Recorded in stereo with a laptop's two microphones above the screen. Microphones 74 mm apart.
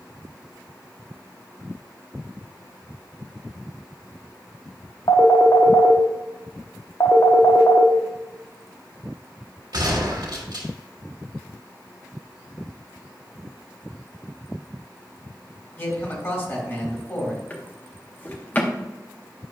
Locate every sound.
5.1 s a phone ringing: 70° left (ahead or behind), 0.9 m
9.7 s a gunshot: 70° right (ahead or behind), 2 m
15.8 s a man speaking: 35° left (ahead or behind), 1.8 m
17.5 s a drawer: 25° left (ahead or behind), 0.7 m